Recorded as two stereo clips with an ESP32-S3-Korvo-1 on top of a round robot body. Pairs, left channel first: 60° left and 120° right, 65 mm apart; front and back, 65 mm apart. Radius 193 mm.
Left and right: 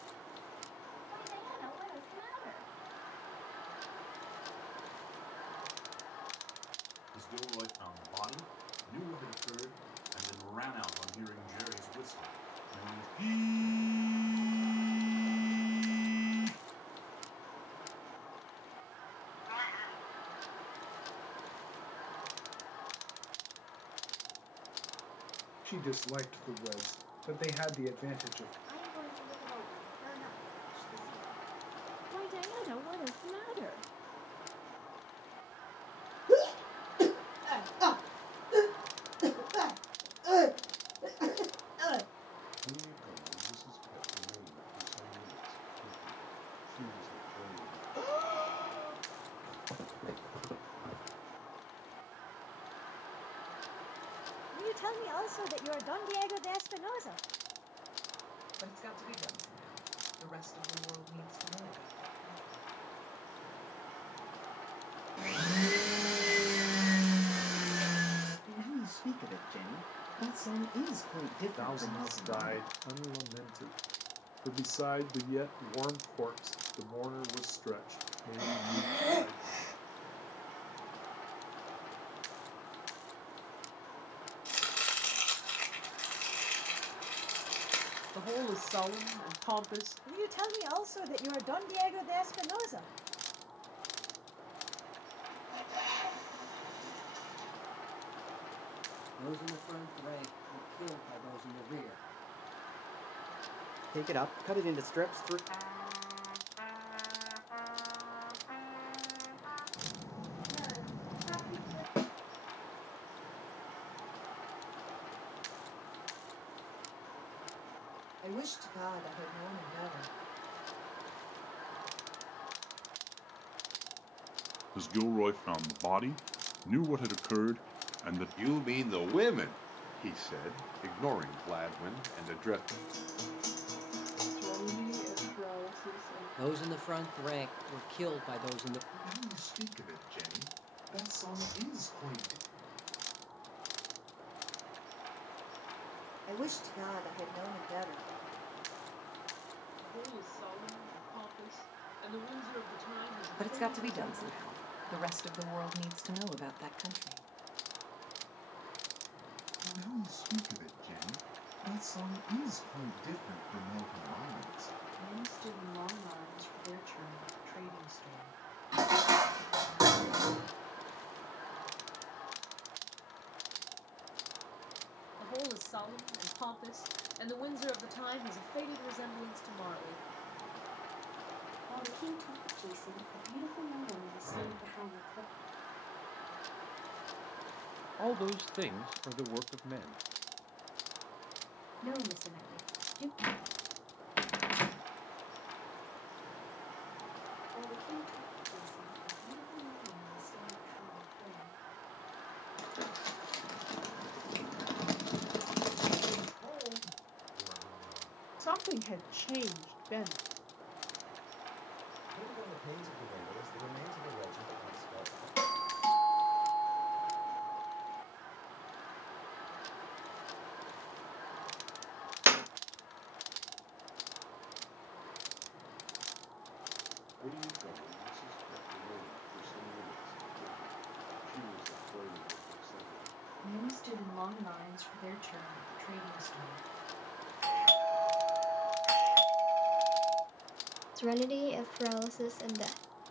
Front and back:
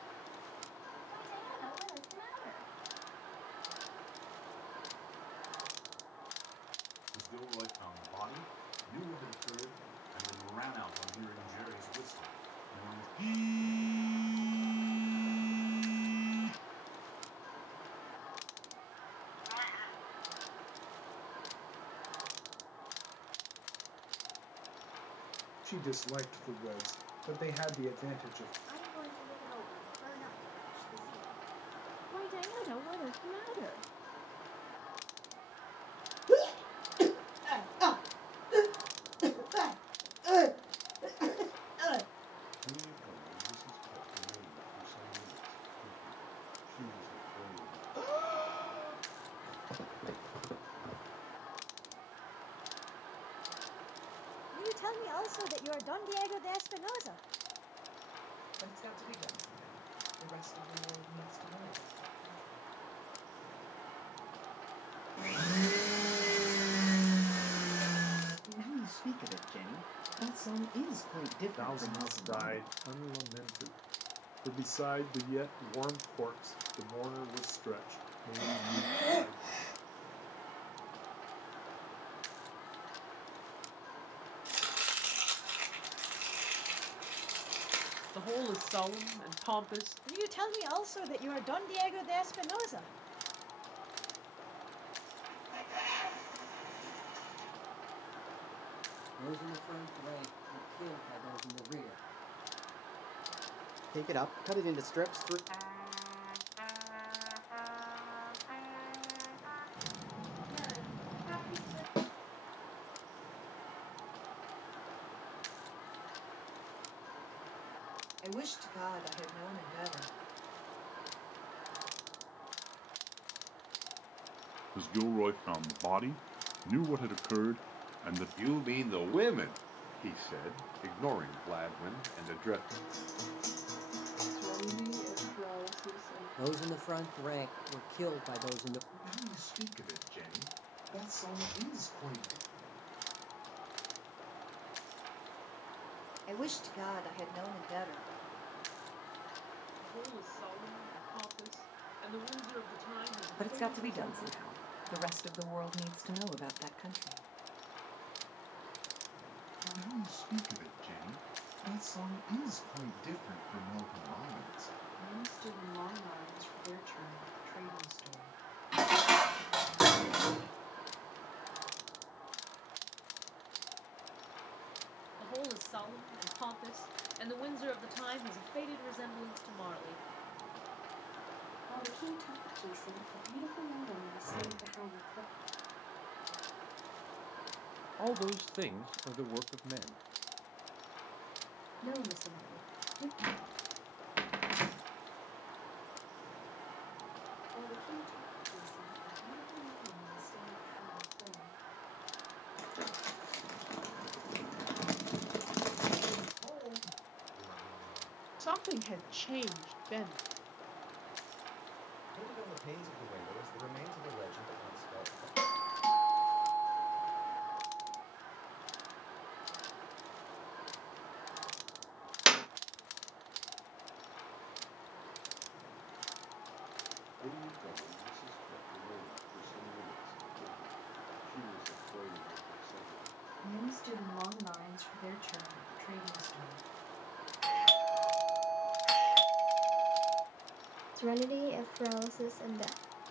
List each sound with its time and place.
1.1 s a woman speaking: 60° right, 3 m
7.1 s a man speaking: 25° left, 2 m
13.2 s a phone buzzing: 10° left, 0.7 m
19.5 s a cat meowing: 30° left, 0.7 m
25.6 s a man speaking: 5° left, 1.5 m
28.7 s a woman speaking: 55° right, 2.5 m
32.1 s a woman speaking: 55° right, 0.6 m
36.3 s a shout: 95° right, 2.0 m
42.6 s a man speaking: 125° right, 1.3 m
47.9 s a gasp: 15° left, 1.3 m
49.4 s footsteps: 65° right, 1.8 m
54.5 s a woman speaking: 25° left, 0.7 m
58.6 s a woman speaking: 25° right, 2 m
65.2 s a blender: 45° right, 1.5 m
68.5 s a man speaking: 50° left, 1.3 m
71.6 s a man speaking: 45° left, 1.0 m
78.4 s breathing: 70° right, 2.5 m
84.5 s chopping: 120° left, 1.2 m
88.2 s a woman speaking: 110° right, 1.1 m
90.1 s a woman speaking: 85° right, 1.0 m
95.3 s a bird: 125° right, 1.6 m
99.2 s a man speaking: 30° left, 1.3 m
103.9 s a man speaking: 160° right, 0.8 m
105.5 s a trumpet: 85° left, 1.7 m
109.8 s a child speaking: 70° left, 0.6 m
112.0 s a snare drum: 10° left, 1.0 m
118.2 s a woman speaking: 100° right, 2.5 m
124.8 s a man speaking: 145° left, 0.6 m
128.4 s a man speaking: 175° left, 0.9 m
132.7 s a guitar: 40° left, 0.9 m
134.3 s a woman speaking: 15° left, 1.5 m
136.4 s a man speaking: 25° right, 0.8 m
138.9 s a man speaking: 45° right, 2.5 m
141.3 s chopping: 105° right, 1.0 m
146.3 s a woman speaking: 80° right, 1.7 m
149.8 s a woman speaking: 125° right, 1.9 m
153.4 s a woman speaking: 50° right, 1.3 m
159.6 s a man speaking: 100° right, 2.5 m
165.0 s a woman speaking: 65° right, 3 m
168.7 s dishes clattering: 95° right, 0.7 m
175.2 s a woman speaking: 70° left, 1.1 m
181.7 s a woman speaking: 60° right, 2.5 m
184.2 s a whoosh: 115° right, 1.6 m
188.0 s a man speaking: 160° right, 0.7 m
191.8 s a woman speaking: 5° right, 1.3 m
193.2 s a cupboard door: 120° left, 0.7 m
197.5 s a woman speaking: 50° right, 3 m
202.6 s crumpling: 50° left, 0.8 m
206.4 s a man speaking: 25° left, 2.5 m
208.4 s a woman speaking: 85° left, 0.9 m
212.1 s a man speaking: 110° right, 2 m
215.4 s a doorbell: 50° left, 1.6 m
222.3 s a clap: 105° right, 0.7 m
227.2 s a man speaking: 65° right, 2 m
233.4 s a woman speaking: 55° right, 3 m
237.4 s a doorbell: 85° right, 1.4 m
241.0 s a woman speaking: 145° left, 1.1 m